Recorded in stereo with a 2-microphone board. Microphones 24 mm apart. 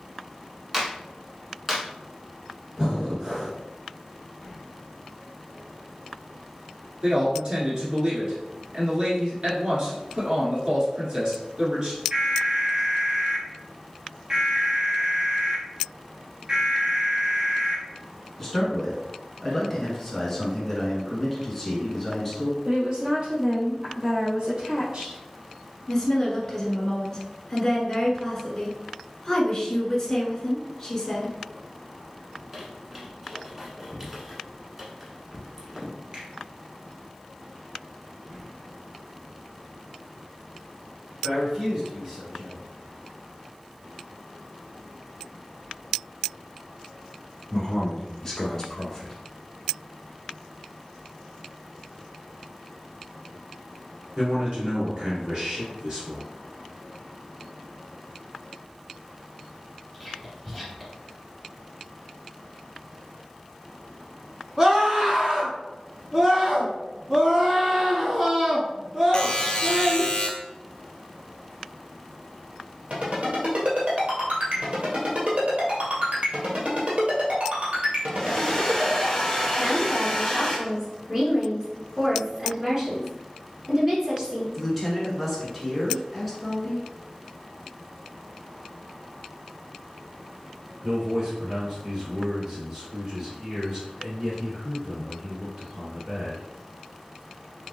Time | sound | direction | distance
0.7 | a clap | 20° right (ahead or behind) | 0.9 m
2.8 | breathing | 25° right (ahead or behind) | 1.0 m
7.0 | a man speaking | 40° right (ahead or behind) | 1.5 m
12.1 | an alarm | 35° right (ahead or behind) | 1.9 m
18.4 | a man speaking | 10° left (ahead or behind) | 1.2 m
22.6 | a woman speaking | 40° right (ahead or behind) | 1.9 m
25.9 | a woman speaking | 10° left (ahead or behind) | 1.3 m
32.4 | a squeak | 15° right (ahead or behind) | 0.8 m
36.1 | a finger snap | 50° right (ahead or behind) | 1.8 m
41.2 | a man speaking | 25° right (ahead or behind) | 1.8 m
47.5 | a man speaking | 15° left (ahead or behind) | 1.2 m
54.2 | a man speaking | 45° right (ahead or behind) | 1.9 m
59.9 | whispering | 10° right (ahead or behind) | 1.5 m
64.6 | a scream | 25° right (ahead or behind) | 1.1 m
69.1 | a buzzer | 35° left (ahead or behind) | 0.6 m
72.9 | a ringtone | 65° right (ahead or behind) | 1.4 m
78.1 | a hair dryer | 20° left (ahead or behind) | 1.1 m
79.6 | a woman speaking | 30° right (ahead or behind) | 1.4 m
84.5 | a woman speaking | centre (ahead or behind) | 1.3 m
90.8 | a man speaking | 30° right (ahead or behind) | 1.9 m